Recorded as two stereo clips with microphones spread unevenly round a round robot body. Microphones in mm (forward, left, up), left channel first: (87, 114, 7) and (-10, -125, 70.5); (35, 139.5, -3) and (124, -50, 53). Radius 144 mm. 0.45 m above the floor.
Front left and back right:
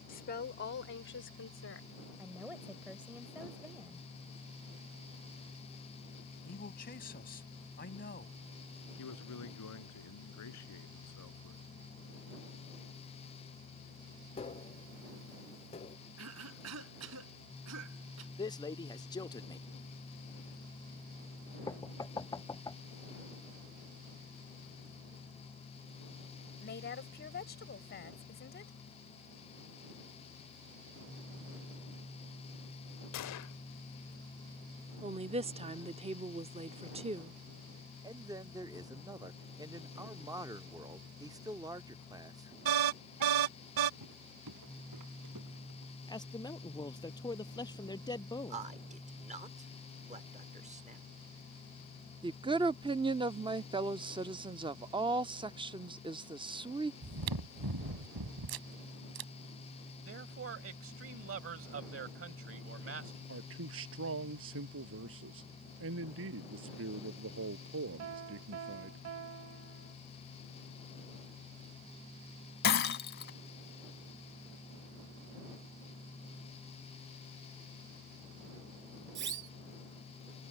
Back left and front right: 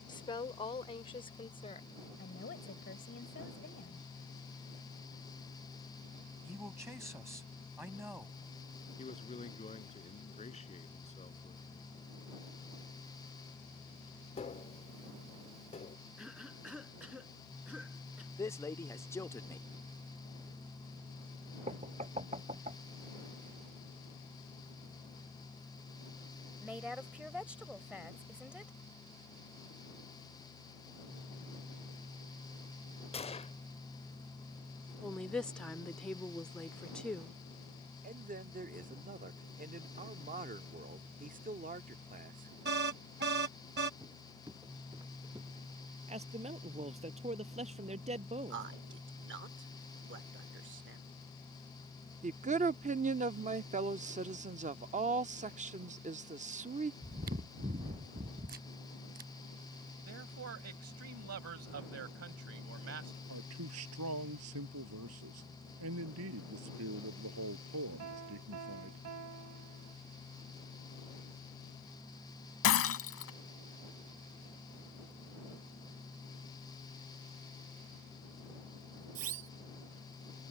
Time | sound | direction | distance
0.1 | a woman speaking | 75° left | ?
2.2 | a woman speaking | 155° left | ?
6.5 | a man speaking | 15° left | ?
9.0 | a man speaking | 55° left | ?
14.4 | tapping | 105° left | ?
16.2 | a cough | 150° right | ?
18.4 | a man speaking | 85° left | ?
21.7 | knocking | 10° right | ?
26.6 | a woman speaking | 25° left | ?
33.1 | a gunshot | 55° left | ?
35.0 | a woman speaking | 175° left | ?
38.0 | a man speaking | 25° right | ?
42.6 | an alarm | 120° right | ?
44.0 | footsteps | 145° right | ?
46.1 | a man speaking | 5° right | ?
48.5 | a man speaking | 45° right | ?
52.2 | a woman speaking | 35° right | ?
57.0 | chewing | 125° right | ?
60.0 | a man speaking | 70° right | ?
63.3 | a man speaking | 75° right | ?
68.0 | a piano | 75° right | ?
72.6 | breaking glass | 120° left | ?
79.2 | a siren | 65° right | ?